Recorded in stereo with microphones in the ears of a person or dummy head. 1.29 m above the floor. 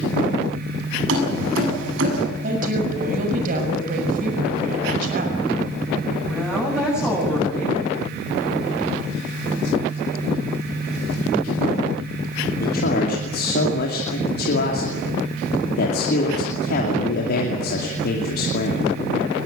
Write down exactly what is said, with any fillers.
Oh dear, you'll be down with brain fever. Watch out. Well, that's all right. The charge had so much impetuosity that Stewart's cavalry abandoned such a dangerous ground.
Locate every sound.
1.1 s keys jangling: 80° right, 7.5 m; by 2.2 s 75° right (ahead or behind), 7.5 m
2.4 s a woman speaking: 50° right (ahead or behind), 6.5 m
6.2 s a woman speaking: 5° right (ahead or behind), 7.5 m
12.6 s a man speaking: 55° left (ahead or behind), 2.5 m